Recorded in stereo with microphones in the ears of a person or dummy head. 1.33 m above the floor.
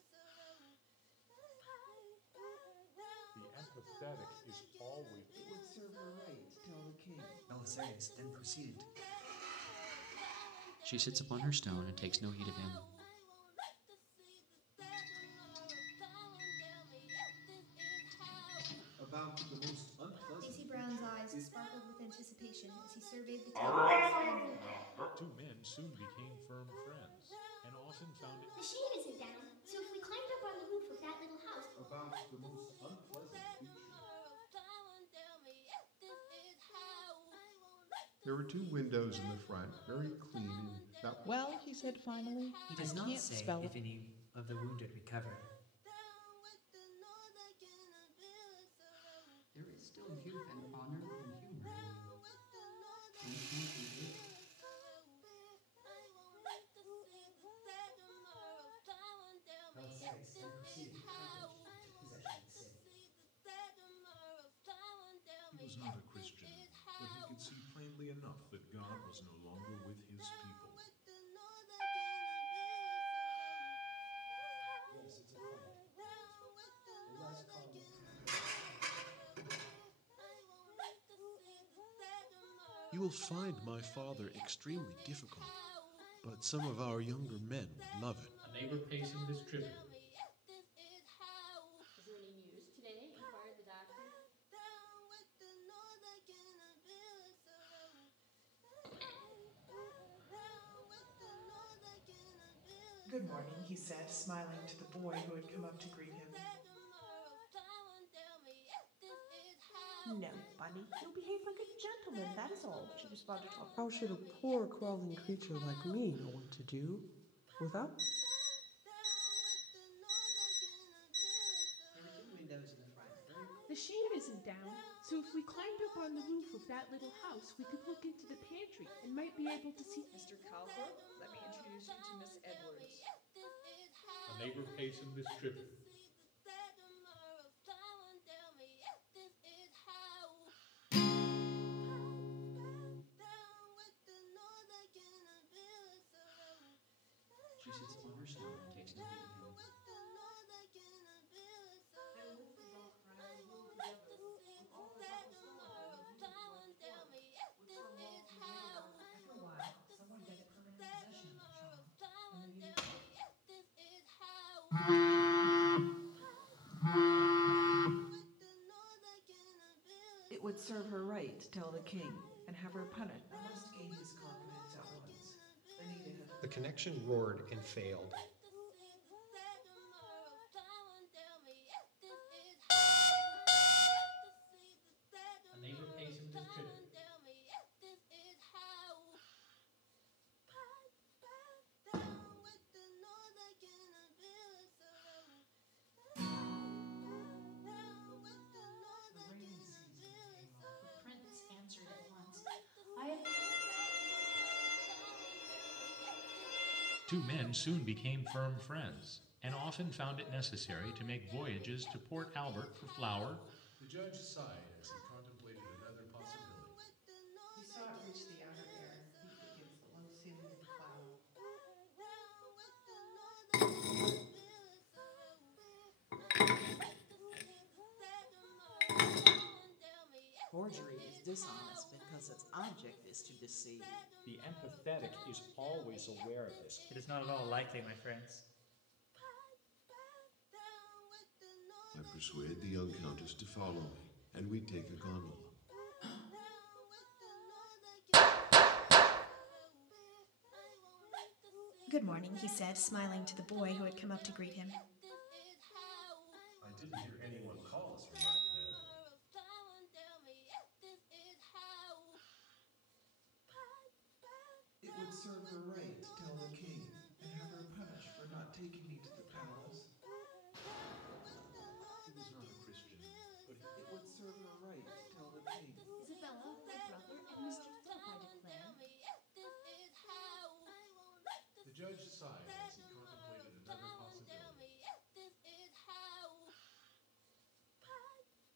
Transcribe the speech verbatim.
The empathetic is always... It would serve her right, tell the king. Belisarius then proceeded. She sits upon her stone and takes no heed of him. About the most unpleasant... Stacy Brown's eyes sparkled with anticipation as he surveyed the town. Two men soon became firm friends, and often found it... The shade isn't down, so if we climbed up on the roof of that little house... About the most unpleasant feature... There were two windows in the front, very clean and... That... Well, he said finally, he does not say if any of the wounded recovered. There is still youth and honor and humor. Belisarius then proceeded to possession of the city. He was not a Christian, but he could see plainly enough that God was no longer with his people. Yes, it's a fight. The last call. You will find my father extremely difficult, but some of our younger men love it. A neighbor pacing this tribune. Is there any news today? Inquired the doctor. Good morning, he said, smiling to the boy who had come up to greet him. No, Bunny, you'll behave like a gentleman, that is all, she responded. How should a poor crawling creature like me know what to do without? There were two windows in the front. The shade isn't down, so if we climbed up on the roof of that little house, we could look into the pantry and might be able to see... Mister Calthorpe, let me introduce you to Miss Edwards. A neighbor pacing this tribune. She sits upon her stone and takes no heed of him. After a while, someone got permanent possession of the child. And then he... It would serve her right to tell the king and have her punished. I must gain his confidence at once. The connection roared and failed. A neighbor pays him this tribute. The rainy season came on. The prince answered at once. I have... Two men soon became firm friends, and often found it necessary to make voyages to Port Albert for flour. The judge sighed as he contemplated another possibility. He saw it reach the outer air, beat against the low ceiling of the cloud. Forgery is dishonest because its object is to deceive. The empathetic is always aware of this. It is not at all likely, my friends. I persuade the young countess to follow me, and we take a gondola. Good morning, he said, smiling to the boy who had come up to greet him. I didn't hear anyone call us, remarked Ned. It would serve her right to tell the king and have her punished for not taking me to the palace. He was not a Christian, but he... It would serve her right to tell the king. Isabella, my brother, and Mister Philip, I declare. The judge sighed as he contemplated another possibility.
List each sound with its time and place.
3.4 s a man speaking: 15° left (ahead or behind), 1.2 m
5.3 s a woman speaking: 40° left (ahead or behind), 1.7 m
7.5 s a man speaking: 75° right (ahead or behind), 1.7 m
8.9 s a sliding door: 55° right (ahead or behind), 2.5 m
10.8 s a man speaking: 75° right (ahead or behind), 0.8 m
14.8 s a microwave: 60° left (ahead or behind), 2.5 m
19.0 s a man speaking: 60° right (ahead or behind), 3 m
20.4 s a woman speaking: 75° right (ahead or behind), 1.7 m
23.6 s a dog barking: centre (ahead or behind), 3.5 m
25.2 s a man speaking: 20° left (ahead or behind), 0.9 m
28.6 s a woman speaking: 55° left (ahead or behind), 5 m
31.8 s a man speaking: 35° left (ahead or behind), 2.5 m
33.1 s a ringtone: 70° right (ahead or behind), 1.3 m
38.2 s a man speaking: 80° right, 1.2 m
41.2 s a woman speaking: 20° left (ahead or behind), 0.7 m
42.7 s a man speaking: 75° left (ahead or behind), 2.5 m
49.5 s a man speaking: 55° left (ahead or behind), 4 m
53.1 s sawing: 75° right (ahead or behind), 2 m
59.7 s a man speaking: 30° left (ahead or behind), 4 m
65.5 s a man speaking: 80° left, 1.9 m
71.8 s a trumpet: 5° right (ahead or behind), 1.4 m
74.9 s a man speaking: 55° right (ahead or behind), 4.5 m
77.9 s dishes clattering: 55° right (ahead or behind), 9 m
82.9 s a man speaking: 10° right (ahead or behind), 0.6 m
88.4 s a man speaking: 75° right (ahead or behind), 4 m
92.0 s a woman speaking: 20° right (ahead or behind), 2.5 m
98.8 s breathing: 5° left (ahead or behind), 6.5 m
103.0 s a woman speaking: 10° right (ahead or behind), 5.5 m
110.0 s a woman speaking: 25° right (ahead or behind), 1.3 m
113.8 s a woman speaking: 20° left (ahead or behind), 1.0 m
118.0 s an alarm clock: 25° right (ahead or behind), 6.5 m
121.9 s a man speaking: 45° right (ahead or behind), 4 m
123.7 s a woman speaking: 55° left (ahead or behind), 0.7 m
130.1 s a woman speaking: 40° left (ahead or behind), 2 m
134.3 s a man speaking: 45° left (ahead or behind), 2.5 m
140.9 s a guitar: 45° left (ahead or behind), 0.7 m
147.6 s a man speaking: 40° right (ahead or behind), 8 m
152.1 s a woman speaking: 5° left (ahead or behind), 9 m
159.1 s a man speaking: 60° right (ahead or behind), 6.5 m
162.8 s a pop: 65° left (ahead or behind), 4 m
164.7 s a phone buzzing: 20° left (ahead or behind), 0.8 m
170.3 s a woman speaking: 10° right (ahead or behind), 1.5 m
173.3 s a woman speaking: 20° right (ahead or behind), 7 m
176.4 s a man speaking: 65° right (ahead or behind), 1.4 m
182.7 s an alarm: 65° left (ahead or behind), 3.5 m
185.5 s a man speaking: 10° right (ahead or behind), 9 m
191.9 s a thud: 15° left (ahead or behind), 7 m
196.2 s a guitar: 40° right (ahead or behind), 8.5 m
199.1 s a woman speaking: 30° left (ahead or behind), 6 m
200.8 s a woman speaking: 10° left (ahead or behind), 5.5 m
203.2 s a violin: 40° left (ahead or behind), 1.0 m
207.1 s a man speaking: 5° right (ahead or behind), 1.4 m
213.8 s a man speaking: 75° right (ahead or behind), 3 m
217.6 s a woman speaking: 35° right (ahead or behind), 9.5 m
223.5 s dishes clattering: 45° left (ahead or behind), 0.6 m
230.5 s a woman speaking: 60° left (ahead or behind), 1.4 m
234.3 s a man speaking: 40° left (ahead or behind), 1.2 m
236.9 s a man speaking: 50° left (ahead or behind), 1.3 m
241.9 s a man speaking: 75° left (ahead or behind), 1.8 m
246.0 s a gasp: 55° left (ahead or behind), 3 m
248.1 s a gunshot: 30° right (ahead or behind), 0.7 m
251.9 s a woman speaking: 70° left (ahead or behind), 0.9 m
256.6 s a man speaking: 65° right (ahead or behind), 8 m
258.1 s a bicycle bell: 35° right (ahead or behind), 3.5 m
264.8 s a woman speaking: 45° right (ahead or behind), 6 m
270.5 s a gunshot: 25° left (ahead or behind), 6.5 m
272.1 s a man speaking: 5° left (ahead or behind), 4 m
273.8 s a woman speaking: 30° left (ahead or behind), 2.5 m
276.0 s a woman speaking: 80° left, 1.4 m
281.6 s a man speaking: 20° right (ahead or behind), 3.5 m